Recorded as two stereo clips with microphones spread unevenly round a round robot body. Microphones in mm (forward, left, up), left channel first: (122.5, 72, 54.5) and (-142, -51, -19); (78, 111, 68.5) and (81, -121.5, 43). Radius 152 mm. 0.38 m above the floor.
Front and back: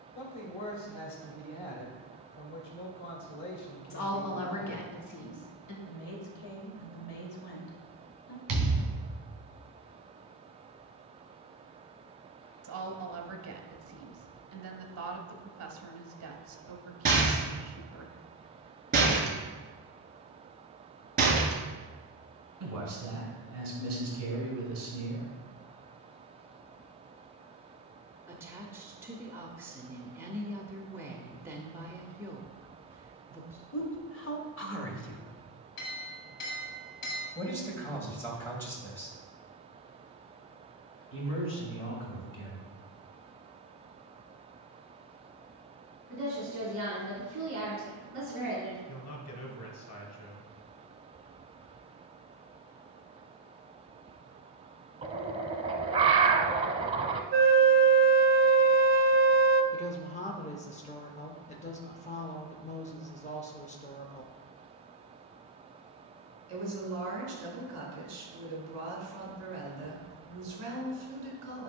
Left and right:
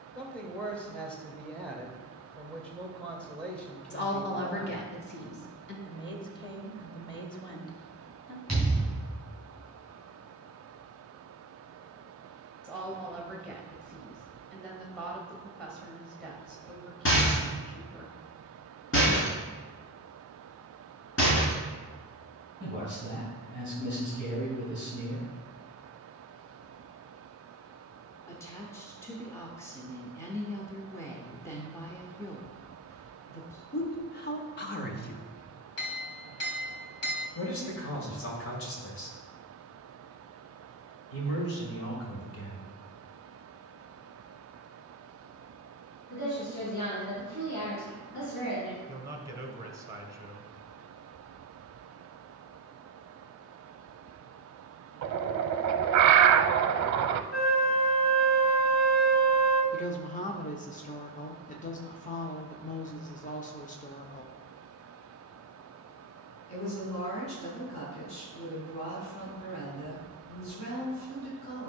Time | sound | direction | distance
0.1 | a man speaking | straight ahead | 2.0 m
3.9 | a woman speaking | 55° left | 2.5 m
5.8 | a woman speaking | 20° left | 1.9 m
8.5 | a thud | straight behind | 3.5 m
12.6 | a woman speaking | straight behind | 1.6 m
17.1 | a rattle | 140° left | 2 m
22.6 | a man speaking | 170° left | 3.5 m
28.3 | a woman speaking | 170° left | 0.8 m
33.7 | a man speaking | 70° left | 1.4 m
35.8 | a clink | 50° left | 2.5 m
37.4 | a man speaking | 115° left | 2 m
41.1 | a man speaking | 80° left | 2.5 m
46.1 | a woman speaking | 150° left | 3 m
48.9 | a man speaking | 20° right | 1.9 m
55.0 | a bird | 80° right | 0.6 m
57.3 | a flute | 140° left | 0.6 m
59.7 | a woman speaking | 95° left | 0.9 m
66.5 | a woman speaking | 160° left | 4 m